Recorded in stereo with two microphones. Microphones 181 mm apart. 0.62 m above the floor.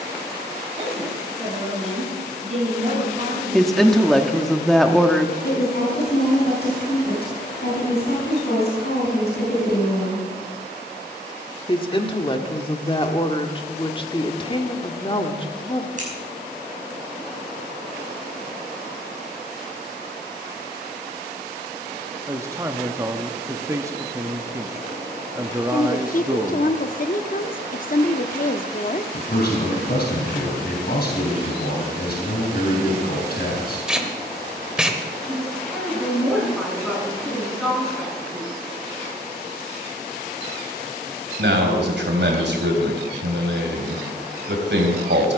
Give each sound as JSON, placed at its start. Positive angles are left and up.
{"t": 0.8, "sound": "a woman speaking", "side_deg": -35, "distance_m": 5.0}
{"t": 3.5, "sound": "a woman speaking", "side_deg": 0, "distance_m": 1.1}
{"t": 5.4, "sound": "a woman speaking", "side_deg": 65, "distance_m": 5.5}
{"t": 11.7, "sound": "a woman speaking", "side_deg": 30, "distance_m": 1.4}
{"t": 16.0, "sound": "scissors", "side_deg": -45, "distance_m": 5.5}
{"t": 22.3, "sound": "a man speaking", "side_deg": -15, "distance_m": 0.7}
{"t": 25.7, "sound": "a woman speaking", "side_deg": 50, "distance_m": 0.8}
{"t": 29.1, "sound": "a man speaking", "side_deg": 65, "distance_m": 3.5}
{"t": 33.9, "sound": "tape being pulled", "side_deg": -5, "distance_m": 1.4}
{"t": 35.2, "sound": "a woman speaking", "side_deg": 5, "distance_m": 6.5}
{"t": 41.4, "sound": "a man speaking", "side_deg": -80, "distance_m": 3.5}